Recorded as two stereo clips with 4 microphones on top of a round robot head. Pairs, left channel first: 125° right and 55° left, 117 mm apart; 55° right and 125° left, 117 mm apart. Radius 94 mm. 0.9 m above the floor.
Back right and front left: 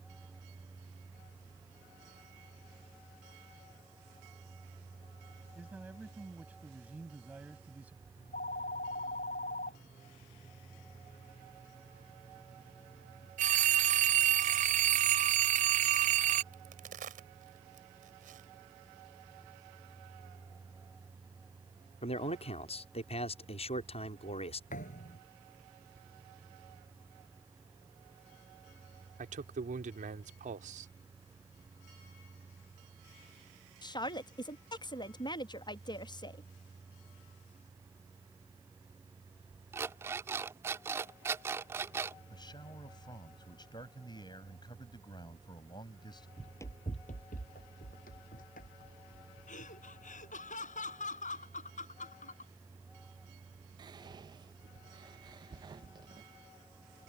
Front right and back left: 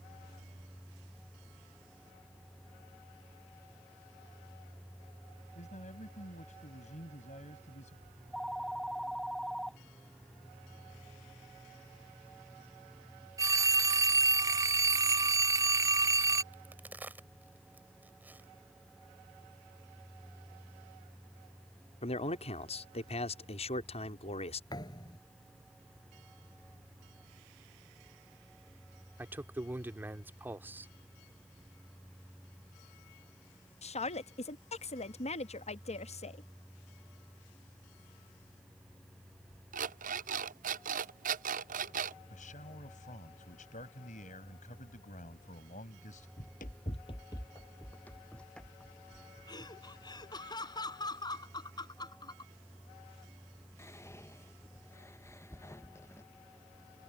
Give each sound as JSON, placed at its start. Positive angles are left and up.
{"t": 5.5, "sound": "a man speaking", "azimuth_deg": -25}
{"t": 8.2, "sound": "a phone ringing", "azimuth_deg": -140}
{"t": 13.4, "sound": "a phone ringing", "azimuth_deg": 65}
{"t": 16.5, "sound": "a crack", "azimuth_deg": 50}
{"t": 22.0, "sound": "a man speaking", "azimuth_deg": -90}
{"t": 24.7, "sound": "a thud", "azimuth_deg": -110}
{"t": 29.2, "sound": "a man speaking", "azimuth_deg": 55}
{"t": 33.8, "sound": "a woman speaking", "azimuth_deg": -75}
{"t": 39.7, "sound": "an alarm clock", "azimuth_deg": 125}
{"t": 42.3, "sound": "a man speaking", "azimuth_deg": -70}
{"t": 46.4, "sound": "running footsteps", "azimuth_deg": -40}
{"t": 49.5, "sound": "laughter", "azimuth_deg": -110}
{"t": 53.8, "sound": "whispering", "azimuth_deg": 10}